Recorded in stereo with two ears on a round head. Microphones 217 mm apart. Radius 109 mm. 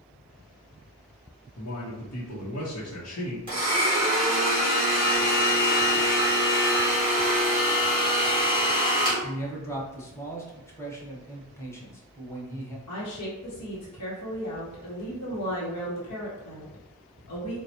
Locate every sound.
1.6 s a man speaking: 55° left (ahead or behind), 0.7 m
3.5 s a blender: 20° right (ahead or behind), 1.6 m
9.2 s a man speaking: 10° left (ahead or behind), 0.8 m
12.9 s a woman speaking: 70° left (ahead or behind), 0.8 m